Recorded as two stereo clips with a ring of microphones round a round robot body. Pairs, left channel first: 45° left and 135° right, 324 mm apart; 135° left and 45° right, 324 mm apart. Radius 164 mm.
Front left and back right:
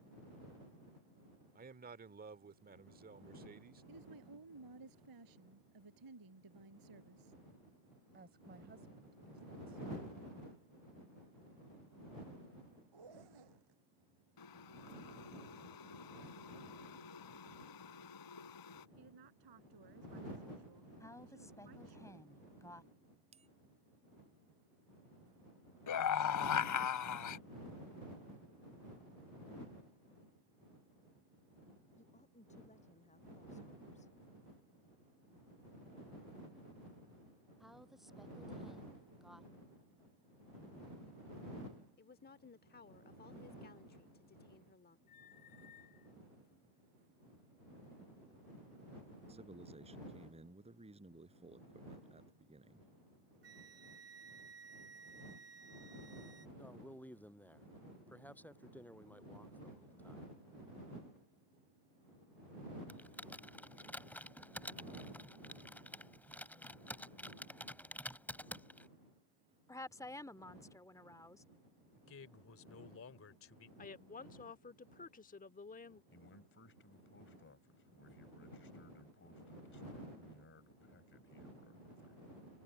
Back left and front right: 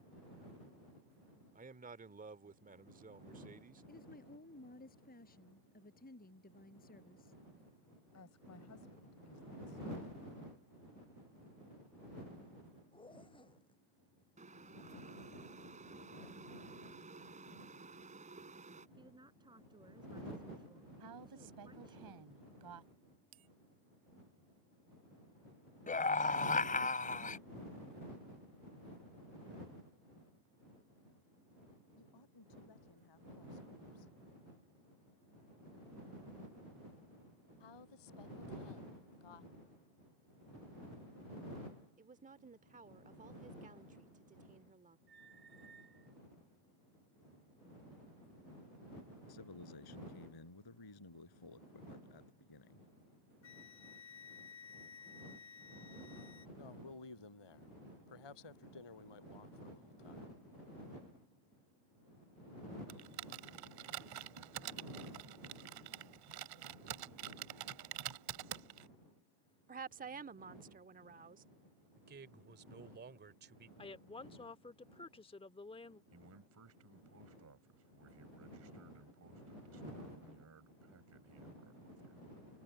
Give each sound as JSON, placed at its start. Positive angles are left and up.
{"t": 1.6, "sound": "a man speaking", "azimuth_deg": -90}
{"t": 3.9, "sound": "a woman speaking", "azimuth_deg": -160}
{"t": 8.1, "sound": "a woman speaking", "azimuth_deg": 170}
{"t": 12.9, "sound": "a zipper", "azimuth_deg": -150}
{"t": 14.4, "sound": "boiling", "azimuth_deg": 25}
{"t": 19.0, "sound": "a woman speaking", "azimuth_deg": -120}
{"t": 21.0, "sound": "a woman speaking", "azimuth_deg": -35}
{"t": 23.3, "sound": "a bell", "azimuth_deg": -65}
{"t": 25.9, "sound": "a scream", "azimuth_deg": 70}
{"t": 32.0, "sound": "a woman speaking", "azimuth_deg": 115}
{"t": 37.6, "sound": "a woman speaking", "azimuth_deg": 135}
{"t": 42.0, "sound": "a woman speaking", "azimuth_deg": 5}
{"t": 45.1, "sound": "a squeak", "azimuth_deg": 15}
{"t": 49.3, "sound": "a man speaking", "azimuth_deg": 155}
{"t": 53.4, "sound": "a flute", "azimuth_deg": 175}
{"t": 56.6, "sound": "a man speaking", "azimuth_deg": 130}
{"t": 62.9, "sound": "typing on a keyboard", "azimuth_deg": -40}
{"t": 69.7, "sound": "a woman speaking", "azimuth_deg": -25}
{"t": 72.0, "sound": "a man speaking", "azimuth_deg": 10}
{"t": 73.8, "sound": "a woman speaking", "azimuth_deg": 80}
{"t": 76.1, "sound": "a man speaking", "azimuth_deg": -5}